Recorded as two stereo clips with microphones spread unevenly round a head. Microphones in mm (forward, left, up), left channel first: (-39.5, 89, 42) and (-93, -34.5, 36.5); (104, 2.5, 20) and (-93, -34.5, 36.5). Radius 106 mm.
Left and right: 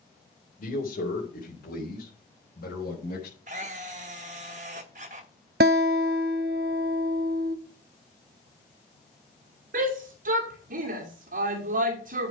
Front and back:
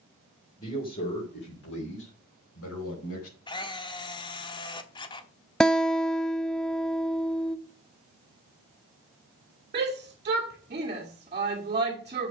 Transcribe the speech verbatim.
Deal, sir, if you please. Better luck next. Mister Penis, I'd like to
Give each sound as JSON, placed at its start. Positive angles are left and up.
{"t": 0.6, "sound": "a man speaking", "azimuth_deg": 65, "distance_m": 3.0}
{"t": 3.5, "sound": "a camera shutter", "azimuth_deg": -60, "distance_m": 1.0}
{"t": 5.6, "sound": "a guitar", "azimuth_deg": -80, "distance_m": 0.7}
{"t": 9.7, "sound": "a shout", "azimuth_deg": -110, "distance_m": 2.5}